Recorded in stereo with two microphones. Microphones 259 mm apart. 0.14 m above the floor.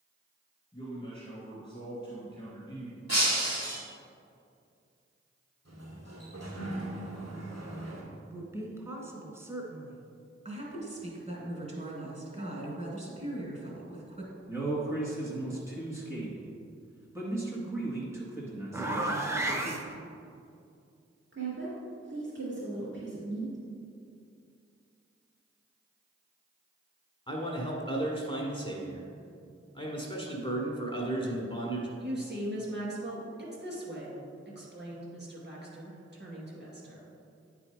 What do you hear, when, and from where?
0.7 s a man speaking: 20° left (ahead or behind), 1.9 m
3.1 s breaking glass: 80° right, 2.5 m
5.7 s a sliding door: 75° right (ahead or behind), 2 m
8.1 s a woman speaking: 10° right (ahead or behind), 1.1 m
10.4 s a woman speaking: 25° right (ahead or behind), 1.7 m
14.5 s a man speaking: 10° right (ahead or behind), 1.8 m
18.7 s a zipper: 10° right (ahead or behind), 0.7 m
21.3 s a woman speaking: 45° right (ahead or behind), 2.5 m
27.3 s a man speaking: 20° left (ahead or behind), 1.2 m
32.0 s a woman speaking: 40° right (ahead or behind), 2 m